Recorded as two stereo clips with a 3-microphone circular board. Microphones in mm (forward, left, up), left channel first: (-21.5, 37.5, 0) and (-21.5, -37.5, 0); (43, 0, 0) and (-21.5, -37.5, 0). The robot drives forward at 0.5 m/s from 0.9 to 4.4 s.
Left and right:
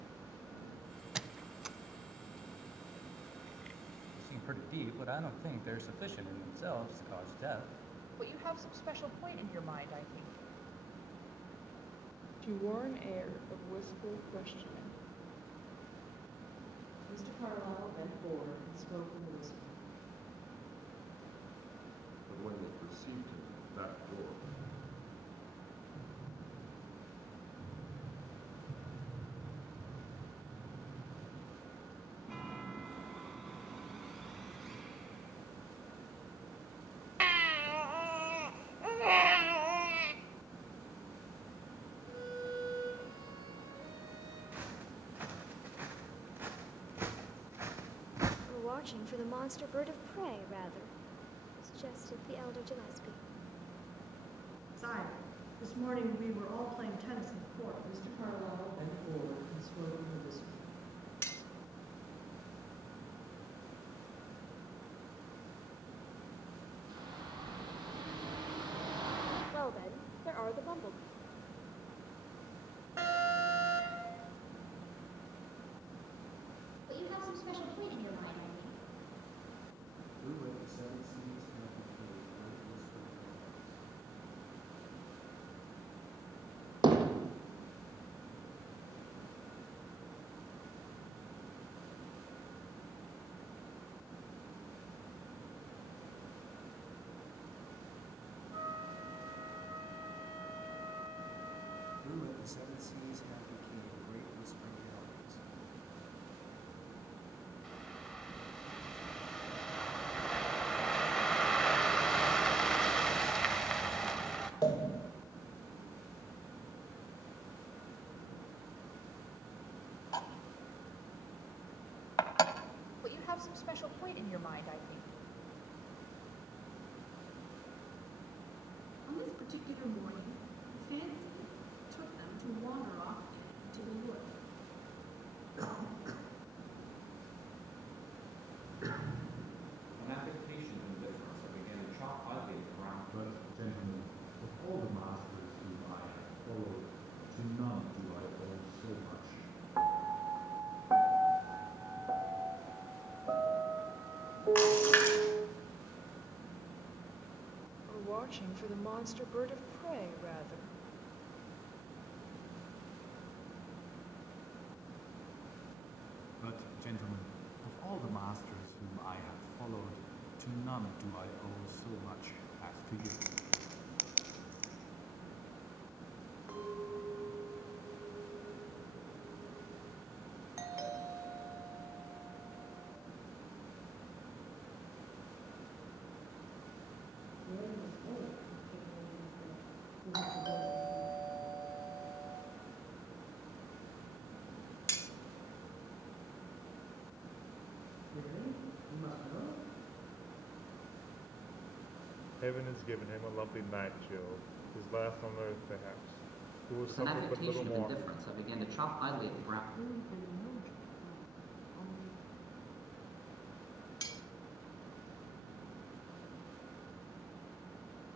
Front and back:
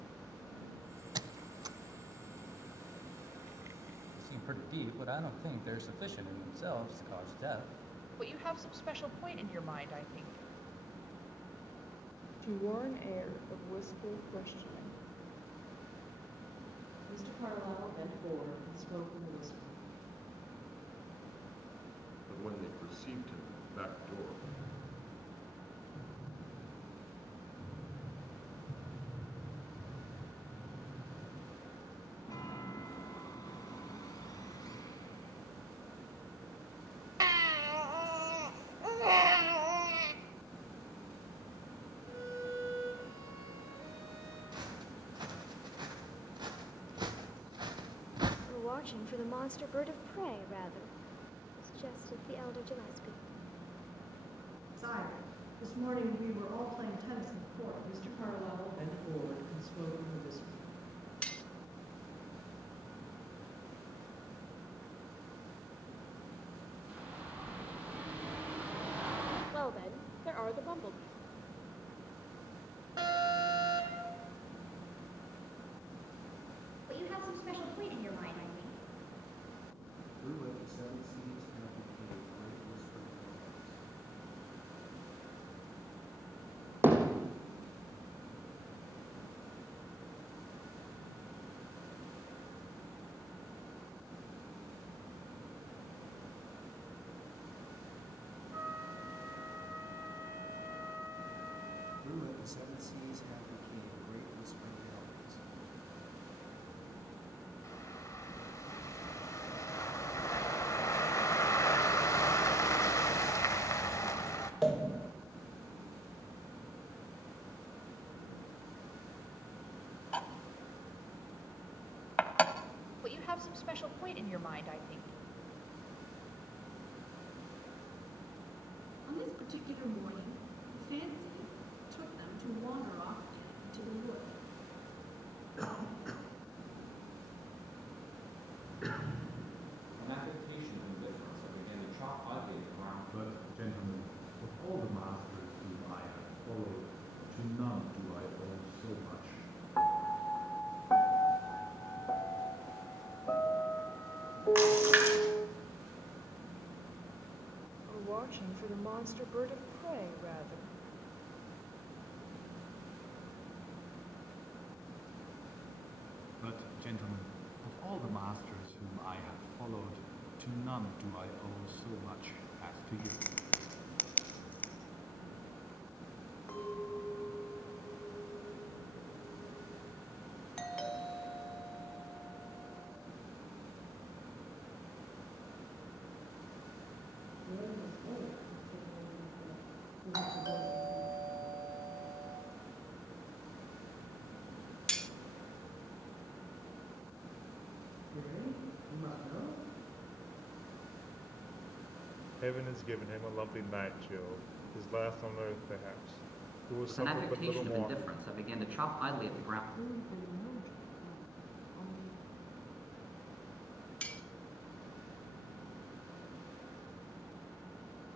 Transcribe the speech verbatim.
They seem pretty deep, but I don't think they're sufficient in themselves to cause death. But you have some special point in your mind, I think. She wore an air of wistful questioning. Mister Carlyle bent forward and spoke in a whisper. But when they perceived him at the back door, watching for the monster bird of prey, rather, suggested the elder Gillespie. Sire, this morning we were all playing tennis in the court. Mister Carlyle bent forward and spoke in a whisper. Well then, there are the bumblebees. But you have some special point in your mind, I think. Through it, the seven seas have became great whispering gulls. Through it, the seven seas have became great whispering galleries. But you have some special point in your mind, I think. On this particular morning, the fancy took them to wander off into the wood. With an affectation of indifference, I began to chop idly at the ground. But, gentlemen, of all the masters whom I have followed, to none do I owe so much. Or watching for the monster bird of prey, rather. But, gentlemen, of all the masters whom I have followed, to none do I owe so much as to you. During this moment, Mister William said, who was the voice of reason. Really? You must know? Heaven has given him a lovely night, Jill. His last on earth, perhaps. He will suffer but little more. With an affectation of indifference, I began to chop idly at the ground. Really been no joy, no. Only...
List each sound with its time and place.
1.1 s a squeak: 170° right, 0.6 m; by 1.8 s 175° right, 0.9 m
4.2 s a man speaking: 130° right, 1.6 m; by 7.7 s 135° right, 1.6 m
8.2 s a woman speaking: 65° right, 1.3 m
12.4 s a woman speaking: 30° left, 1.5 m
17.1 s a woman speaking: 130° right, 7 m
22.3 s a man speaking: 55° right, 3.5 m
24.4 s an explosion: 5° left, 7 m
32.2 s a chime: straight ahead, 2.0 m
37.2 s a baby crying: 155° right, 0.8 m
42.0 s a violin: 110° right, 6 m
44.5 s footsteps: 155° right, 6 m; by 48.4 s 135° right, 1.6 m
48.5 s a woman speaking: 10° right, 0.8 m
54.8 s a woman speaking: 170° right, 5 m
57.9 s a woman speaking: 55° right, 9 m
61.2 s cutlery clinking: 95° left, 0.7 m
66.9 s a bird: 80° right, 5 m
69.5 s a woman speaking: 100° left, 1.0 m
73.0 s an alarm: 140° right, 3.5 m
76.9 s a woman speaking: 85° right, 7 m
80.2 s a man speaking: 50° right, 3.5 m
86.8 s hammering: 85° right, 3.5 m
98.5 s a flute: 95° right, 4 m
102.0 s a man speaking: 125° right, 3 m
107.6 s a bird: 10° left, 1.9 m
114.6 s a pop: 120° left, 3 m
120.1 s cutlery clinking: 100° left, 1.3 m
123.0 s a woman speaking: 100° left, 1.9 m
129.1 s a woman speaking: 125° right, 5.5 m
135.6 s a cough: 55° right, 4 m
139.9 s a man speaking: 140° right, 7.5 m
143.1 s a man speaking: 75° right, 4 m
149.8 s a piano: 35° right, 0.9 m
154.6 s a splash: 155° left, 5.5 m
157.9 s a woman speaking: straight behind, 1.3 m
166.4 s a man speaking: 140° left, 2.5 m
173.0 s a crack: 35° right, 1.1 m
176.5 s a clink: 30° right, 1.1 m
180.6 s a doorbell: 50° right, 3.5 m
187.4 s a woman speaking: 135° right, 7.5 m
190.1 s a doorbell: 115° right, 5 m
194.9 s cutlery clinking: 105° left, 0.7 m
198.1 s a man speaking: 115° right, 4.5 m
202.4 s a man speaking: 115° left, 1.0 m
206.9 s a man speaking: 80° right, 4.5 m
209.7 s a woman speaking: 55° left, 3.5 m
214.0 s cutlery clinking: 100° left, 1.2 m